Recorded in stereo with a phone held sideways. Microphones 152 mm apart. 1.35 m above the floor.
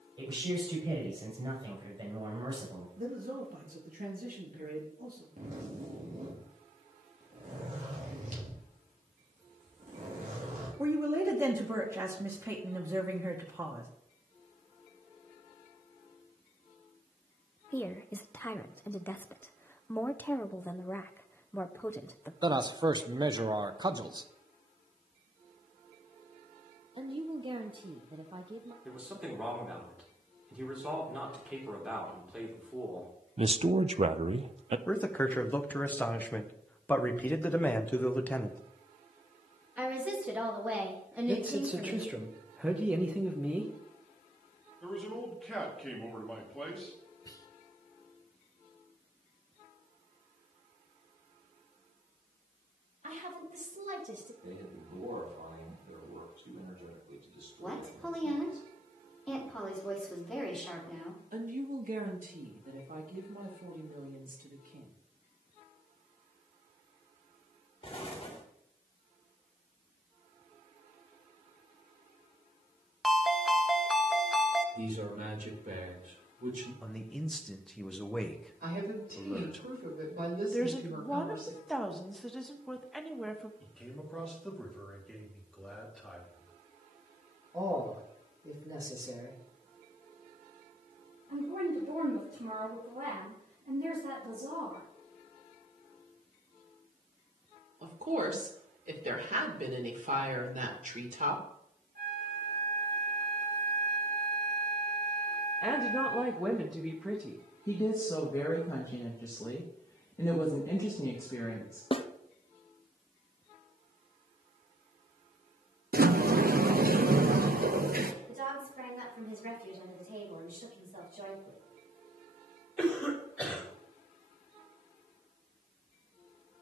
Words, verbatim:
It was sheer stupidity, since nothing could have been more merciful. Then the zoophytes of the transition period also. Were you related then to Birch? Asked Miss Peyton, observing her to pause. Fear is a tyrant and a despot, more terrible than the rack, more potent. The Let us first measure our cudgels. And you will guarantee that if I give my... There was something wrong about it, and he resolved not to caper about and play the fool. The storage battery... Bertha Kircher looked her astonishment, but repeated the demand to the lieutenant. I resisted all the way, and it came Sir Tristram, heard ye anything of me? There was an old cat came over to my place. I haven't the slightest... They had been glorifying their work too energetically to destroy... What, Pollyanna? Aunt Polly's voice was very sharp now. And you will guarantee that if I give my forty millions to the king... These are magic bags, which... On the instant he was awake. I have obtained proof of it by listening There's to her one of the thousands that isn't worth anywhere from... He came across the river and gave me glad tidings. All, if necessary. I'm going to Bournemouth tomorrow with the lad, and there's that bazaar. Of course, if there had been any fire in that treetop... And did not like women to be pretty. He did so very conscientiously, and it was an interesting experience. The dog sprang up from his refuge under the table and shook himself joyfully.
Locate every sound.
0.2 s a man speaking: 30° right (ahead or behind), 5 m
3.0 s a man speaking: 65° right (ahead or behind), 2.5 m
5.4 s a zipper: 55° right (ahead or behind), 3 m
10.8 s a woman speaking: 20° right (ahead or behind), 1.2 m
17.7 s a woman speaking: 15° left (ahead or behind), 0.6 m
22.4 s a man speaking: 25° right (ahead or behind), 0.6 m
27.0 s a woman speaking: 35° right (ahead or behind), 0.7 m
28.9 s a man speaking: 5° right (ahead or behind), 3 m
33.4 s a man speaking: 45° right (ahead or behind), 0.5 m
34.9 s a man speaking: 10° left (ahead or behind), 0.9 m
39.8 s a woman speaking: 10° right (ahead or behind), 2.5 m
41.3 s a man speaking: 10° right (ahead or behind), 1.4 m
44.8 s a man speaking: 5° left (ahead or behind), 3 m
47.2 s whispering: 25° left (ahead or behind), 0.8 m
53.0 s a woman speaking: 55° right (ahead or behind), 2 m
54.4 s a man speaking: 75° right (ahead or behind), 6.5 m
57.6 s a woman speaking: 5° left (ahead or behind), 3.5 m
61.3 s a woman speaking: 60° right (ahead or behind), 1.6 m
67.8 s an explosion: 40° left (ahead or behind), 1.9 m
73.0 s a ringtone: centre (ahead or behind), 1.0 m
74.8 s a man speaking: 60° right (ahead or behind), 2 m
76.8 s a man speaking: 5° left (ahead or behind), 1.1 m
78.6 s a woman speaking: 80° right, 5 m
80.5 s a woman speaking: 5° left (ahead or behind), 1.2 m
83.6 s a man speaking: 5° left (ahead or behind), 2.5 m
87.5 s a man speaking: 25° right (ahead or behind), 2.5 m
91.3 s a woman speaking: 75° right (ahead or behind), 3 m
97.8 s a woman speaking: 55° right (ahead or behind), 1.9 m
102.0 s a flute: 80° right, 5.5 m
105.6 s a woman speaking: 5° right (ahead or behind), 1.0 m
107.7 s a woman speaking: 20° left (ahead or behind), 1.6 m
111.9 s a snare drum: 35° left (ahead or behind), 0.5 m
115.9 s a sliding door: 80° right, 0.7 m
118.3 s a woman speaking: 70° right (ahead or behind), 6 m
122.8 s a cough: 5° left (ahead or behind), 3.5 m